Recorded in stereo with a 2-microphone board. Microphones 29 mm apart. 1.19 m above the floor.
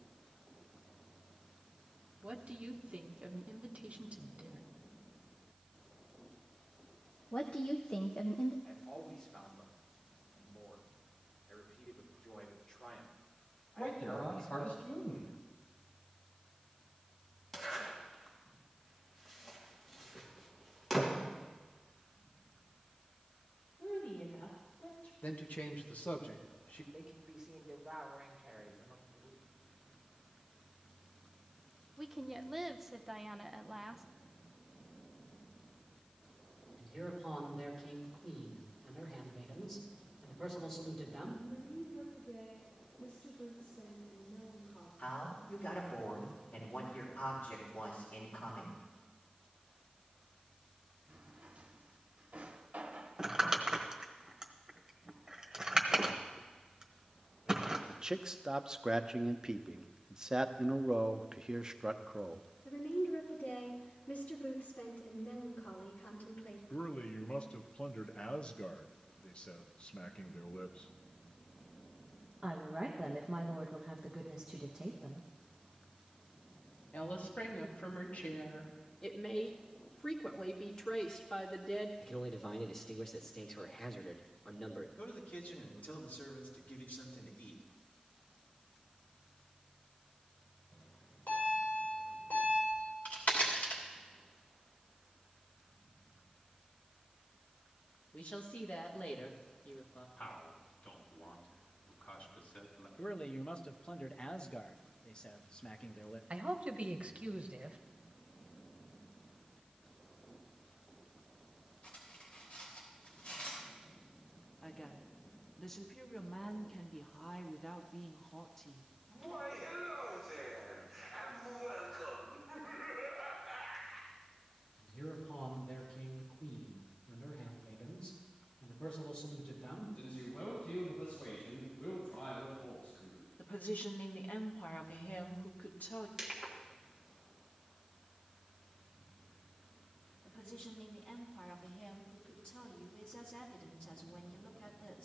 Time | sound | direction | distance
2.2 | a woman speaking | 50° right (ahead or behind) | 1.2 m
7.3 | a woman speaking | 50° left (ahead or behind) | 0.8 m
8.6 | a man speaking | 20° left (ahead or behind) | 3 m
13.8 | a man speaking | 50° left (ahead or behind) | 5.5 m
17.5 | a zipper | 5° left (ahead or behind) | 2.5 m
23.8 | a woman speaking | 65° left (ahead or behind) | 3.5 m
25.2 | a man speaking | 70° left (ahead or behind) | 1.5 m
26.9 | a woman speaking | 25° right (ahead or behind) | 3 m
32.0 | a woman speaking | 10° right (ahead or behind) | 0.8 m
36.8 | a man speaking | 10° left (ahead or behind) | 4 m
41.4 | a woman speaking | 40° left (ahead or behind) | 4 m
45.0 | a man speaking | 80° left | 3 m
51.1 | a drawer | 65° right (ahead or behind) | 1.1 m
53.2 | crumpling | 20° right (ahead or behind) | 1.4 m
57.9 | a man speaking | 25° right (ahead or behind) | 0.7 m
62.6 | a woman speaking | 85° left | 4 m
66.7 | a man speaking | 40° left (ahead or behind) | 1.1 m
72.4 | a woman speaking | 15° right (ahead or behind) | 1.1 m
76.9 | a woman speaking | 70° left (ahead or behind) | 1.9 m
79.0 | a woman speaking | 20° left (ahead or behind) | 1.8 m
82.0 | a man speaking | 20° left (ahead or behind) | 1.8 m
85.0 | a man speaking | 80° left | 3 m
90.7 | a bell | 80° left | 6.5 m
92.7 | a crack | 70° left (ahead or behind) | 3 m
98.1 | a woman speaking | 60° left (ahead or behind) | 2 m
100.2 | a man speaking | 75° left (ahead or behind) | 3.5 m
103.0 | a man speaking | 35° left (ahead or behind) | 0.9 m
106.3 | a man speaking | 55° right (ahead or behind) | 1.0 m
111.8 | cutlery clinking | 50° left (ahead or behind) | 3.5 m
114.6 | a woman speaking | 15° left (ahead or behind) | 1.0 m
119.1 | laughter | 5° right (ahead or behind) | 3 m
124.8 | a man speaking | 40° left (ahead or behind) | 4.5 m
129.9 | a man speaking | 50° left (ahead or behind) | 5.5 m
133.4 | a woman speaking | 85° left | 1.4 m
136.2 | crushing | 15° right (ahead or behind) | 2.5 m
140.2 | a woman speaking | 50° left (ahead or behind) | 2.0 m